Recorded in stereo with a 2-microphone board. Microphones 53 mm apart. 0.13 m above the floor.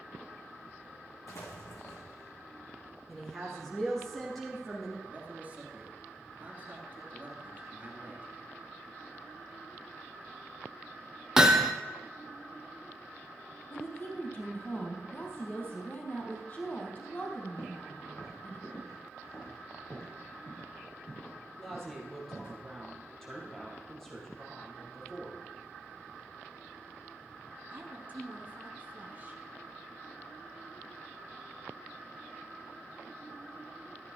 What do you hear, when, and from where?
1.3 s an explosion: 65° left (ahead or behind), 2.5 m
3.1 s a woman speaking: 5° left (ahead or behind), 1.9 m
5.1 s a man speaking: 30° right (ahead or behind), 2.5 m
11.4 s hammering: 10° right (ahead or behind), 1.2 m
13.7 s a woman speaking: 35° left (ahead or behind), 3.5 m
17.6 s footsteps: 85° left, 5 m; by 22.6 s 75° left (ahead or behind), 7 m
21.6 s a woman speaking: 5° left (ahead or behind), 5 m
27.7 s a woman speaking: 35° right (ahead or behind), 1.2 m